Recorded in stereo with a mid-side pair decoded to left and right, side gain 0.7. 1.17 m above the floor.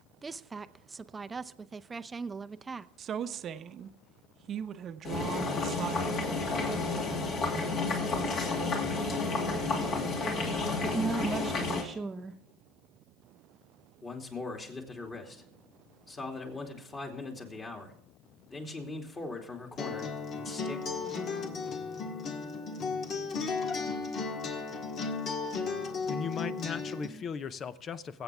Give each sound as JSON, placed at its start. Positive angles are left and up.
{"t": 0.2, "sound": "a woman speaking", "azimuth_deg": -15, "distance_m": 0.7}
{"t": 3.0, "sound": "a woman speaking", "azimuth_deg": -40, "distance_m": 0.9}
{"t": 5.0, "sound": "boiling", "azimuth_deg": 50, "distance_m": 3.0}
{"t": 10.8, "sound": "a woman speaking", "azimuth_deg": -20, "distance_m": 1.1}
{"t": 14.0, "sound": "a man speaking", "azimuth_deg": 30, "distance_m": 2.5}
{"t": 19.8, "sound": "a guitar", "azimuth_deg": 45, "distance_m": 1.5}
{"t": 26.1, "sound": "a man speaking", "azimuth_deg": 35, "distance_m": 0.7}